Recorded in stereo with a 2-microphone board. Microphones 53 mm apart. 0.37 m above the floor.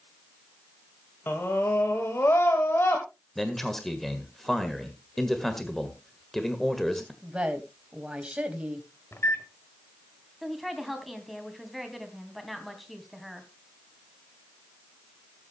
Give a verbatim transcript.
Then Trotsky again, fiery, indefatigable, giving orders. But why should he? So he tried to help Anthea, which was very good of him, but not much use to her.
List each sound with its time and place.
1.3 s a scream: 40° left (ahead or behind), 2 m; by 3.0 s 50° left (ahead or behind), 2.0 m
3.4 s a man speaking: 5° left (ahead or behind), 1.5 m
7.2 s a woman speaking: 20° right (ahead or behind), 2.5 m
9.1 s a microwave: 55° left (ahead or behind), 1.1 m
10.4 s a woman speaking: centre (ahead or behind), 3 m